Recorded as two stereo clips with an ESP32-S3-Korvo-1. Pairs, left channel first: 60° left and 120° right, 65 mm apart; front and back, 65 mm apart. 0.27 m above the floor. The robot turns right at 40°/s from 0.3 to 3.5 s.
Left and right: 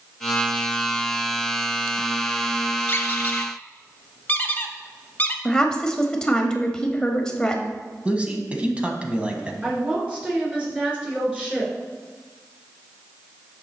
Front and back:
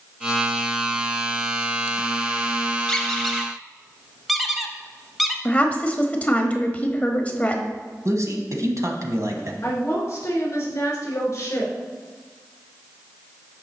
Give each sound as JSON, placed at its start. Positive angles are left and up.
{"t": 2.9, "sound": "a squeak", "azimuth_deg": 65, "distance_m": 0.7}
{"t": 5.5, "sound": "a woman speaking", "azimuth_deg": 5, "distance_m": 1.1}
{"t": 8.1, "sound": "a man speaking", "azimuth_deg": 175, "distance_m": 1.5}
{"t": 9.6, "sound": "a woman speaking", "azimuth_deg": -45, "distance_m": 3.5}